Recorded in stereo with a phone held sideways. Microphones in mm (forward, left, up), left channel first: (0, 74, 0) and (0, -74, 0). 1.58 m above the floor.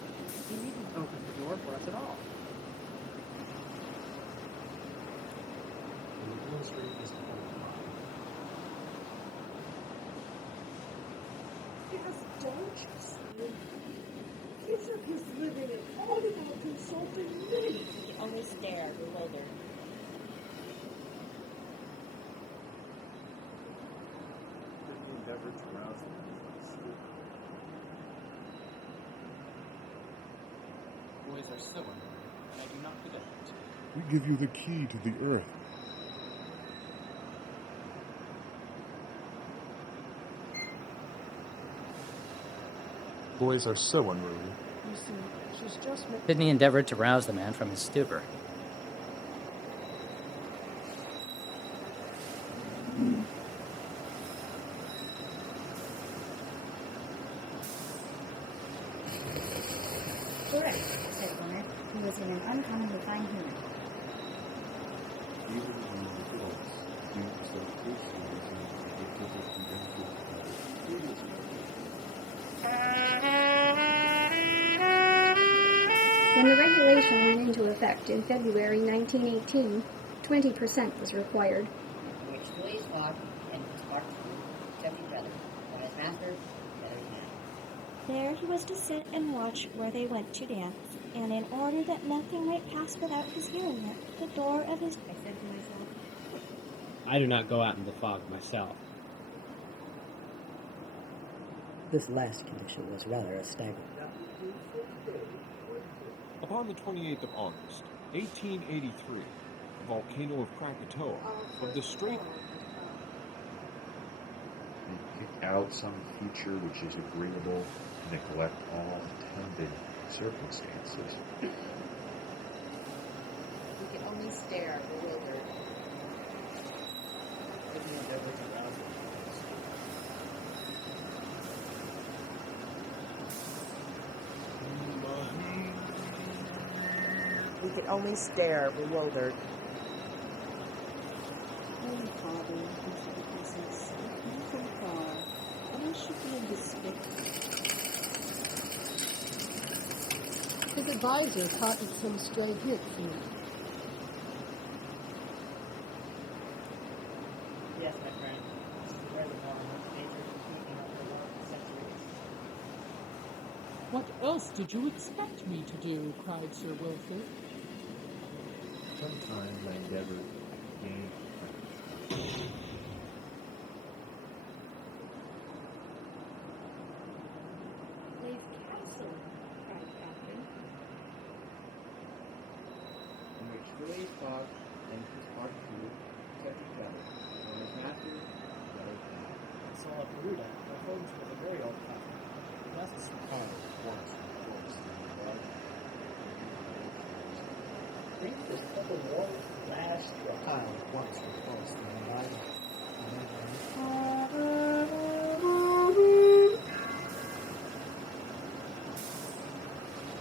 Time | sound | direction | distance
0.5 | a man speaking | 10° right (ahead or behind) | 1.4 m
6.2 | a man speaking | 80° right | 6 m
11.9 | a woman speaking | 85° right | 4.5 m
17.9 | a woman speaking | 45° left (ahead or behind) | 1.4 m
24.9 | a man speaking | 20° left (ahead or behind) | 2.5 m
31.2 | a man speaking | 40° right (ahead or behind) | 3 m
34.0 | a man speaking | 60° right (ahead or behind) | 0.5 m
40.5 | a violin | 75° right (ahead or behind) | 7 m
43.4 | a man speaking | 30° right (ahead or behind) | 0.9 m
44.8 | a woman speaking | 30° right (ahead or behind) | 1.3 m
46.3 | a man speaking | 5° right (ahead or behind) | 0.6 m
52.5 | a whoosh | 60° left (ahead or behind) | 0.6 m
59.1 | crumpling | 75° right (ahead or behind) | 4 m
60.5 | a woman speaking | 60° right (ahead or behind) | 3 m
65.5 | a man speaking | 85° right | 3 m
70.7 | a man speaking | 70° right (ahead or behind) | 3 m
72.6 | a trumpet | 70° right (ahead or behind) | 1.1 m
76.3 | a woman speaking | 80° right | 2.5 m
82.2 | a man speaking | 70° right (ahead or behind) | 4.5 m
88.1 | a woman speaking | 45° right (ahead or behind) | 1.4 m
95.1 | a woman speaking | 65° left (ahead or behind) | 1.2 m
97.1 | a man speaking | 50° left (ahead or behind) | 0.7 m
101.9 | a man speaking | 65° right (ahead or behind) | 1.2 m
104.0 | a man speaking | 85° right | 5 m
106.4 | a man speaking | 50° left (ahead or behind) | 0.7 m
111.2 | a woman speaking | 75° right (ahead or behind) | 4.5 m
114.9 | a man speaking | 85° left | 1.8 m
121.4 | a cough | 85° right | 3 m
123.8 | a woman speaking | 85° left | 2.5 m
127.7 | a man speaking | 90° right | 5 m
134.6 | singing | 50° left (ahead or behind) | 1.1 m
137.6 | a woman speaking | 20° right (ahead or behind) | 0.7 m
141.8 | a woman speaking | 45° left (ahead or behind) | 3 m
147.0 | a crack | 85° right | 7 m
150.8 | a woman speaking | 30° left (ahead or behind) | 1.2 m
157.8 | a man speaking | 80° right | 4.5 m
163.9 | a woman speaking | 40° right (ahead or behind) | 0.7 m
169.0 | a man speaking | 60° left (ahead or behind) | 2 m
172.1 | an explosion | 50° left (ahead or behind) | 3 m
178.2 | a woman speaking | 90° right | 7 m
183.4 | a man speaking | 80° right | 2.5 m
189.7 | a man speaking | 55° right (ahead or behind) | 1.5 m
193.3 | a man speaking | 85° right | 3 m
198.2 | a man speaking | 85° right | 5.5 m
200.4 | a man speaking | 85° left | 2.5 m
203.8 | a flute | 40° left (ahead or behind) | 1.7 m
206.7 | a bell | 70° left (ahead or behind) | 1.7 m